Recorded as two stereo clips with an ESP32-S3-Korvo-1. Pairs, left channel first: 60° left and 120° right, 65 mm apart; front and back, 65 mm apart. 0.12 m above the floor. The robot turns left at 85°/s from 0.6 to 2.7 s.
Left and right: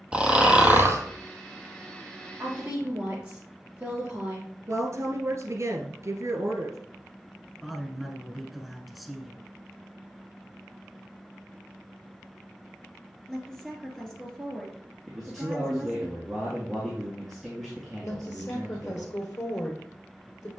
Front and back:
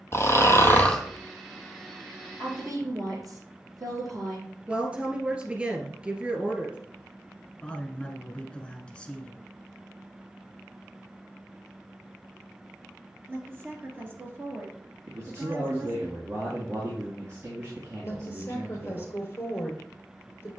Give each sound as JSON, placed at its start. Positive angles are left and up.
{"t": 0.1, "sound": "snoring", "azimuth_deg": -50, "distance_m": 0.9}
{"t": 2.4, "sound": "a woman speaking", "azimuth_deg": -165, "distance_m": 4.0}
{"t": 4.7, "sound": "a woman speaking", "azimuth_deg": -120, "distance_m": 1.7}
{"t": 7.6, "sound": "a man speaking", "azimuth_deg": -30, "distance_m": 1.1}
{"t": 13.3, "sound": "a woman speaking", "azimuth_deg": 140, "distance_m": 2.0}
{"t": 15.1, "sound": "a man speaking", "azimuth_deg": 145, "distance_m": 2.0}
{"t": 18.0, "sound": "a woman speaking", "azimuth_deg": 50, "distance_m": 2.0}